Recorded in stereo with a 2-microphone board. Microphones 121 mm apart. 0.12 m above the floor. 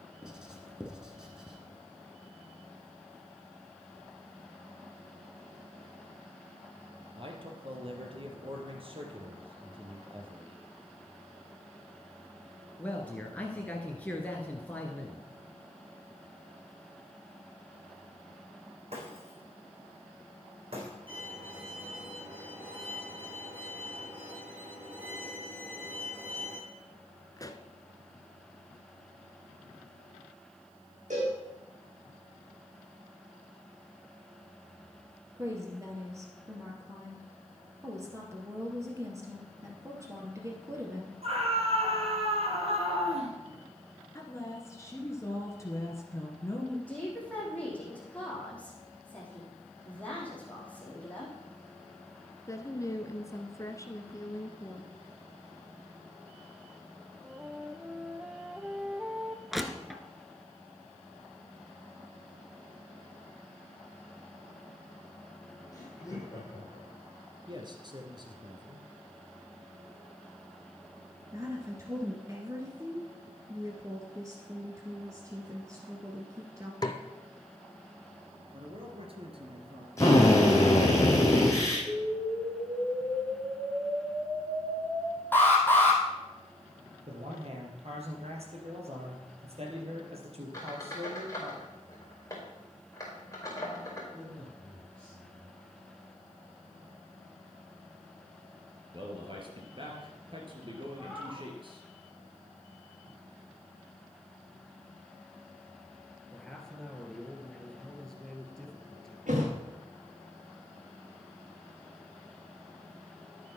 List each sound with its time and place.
0.2 s writing: 5° right (ahead or behind), 1.7 m
7.2 s a man speaking: 45° right (ahead or behind), 2.5 m
12.8 s a man speaking: 10° left (ahead or behind), 1.6 m
18.9 s breaking glass: 55° right (ahead or behind), 4 m
21.1 s a violin: 45° right (ahead or behind), 7 m
27.4 s a pop: 30° left (ahead or behind), 0.8 m
31.1 s a cowbell: 75° right (ahead or behind), 7 m
35.4 s a woman speaking: 25° right (ahead or behind), 3 m
41.2 s a scream: 55° right (ahead or behind), 3 m
44.1 s a woman speaking: 25° left (ahead or behind), 1.7 m
46.9 s a woman speaking: 10° left (ahead or behind), 5.5 m
52.5 s a woman speaking: 25° left (ahead or behind), 1.2 m
57.2 s a flute: 10° right (ahead or behind), 0.6 m
59.5 s crushing: centre (ahead or behind), 1.0 m
65.7 s laughter: 25° left (ahead or behind), 5 m
67.5 s a man speaking: 35° right (ahead or behind), 1.7 m
71.3 s a woman speaking: 25° right (ahead or behind), 1.5 m
76.8 s a snare drum: 30° left (ahead or behind), 1.0 m
78.5 s a man speaking: 50° right (ahead or behind), 2.5 m
80.0 s a drill: 25° left (ahead or behind), 3.5 m
81.9 s an explosion: 20° right (ahead or behind), 4 m
85.3 s an alarm: 15° left (ahead or behind), 2.5 m
87.1 s a man speaking: 55° right (ahead or behind), 3 m
90.5 s a squeak: 25° left (ahead or behind), 5 m
94.1 s a man speaking: 30° right (ahead or behind), 4.5 m
98.9 s a man speaking: 40° right (ahead or behind), 2.5 m
101.0 s a cat meowing: 5° right (ahead or behind), 3.5 m
106.3 s a man speaking: 5° left (ahead or behind), 1.9 m
109.3 s a thud: 85° right, 5.5 m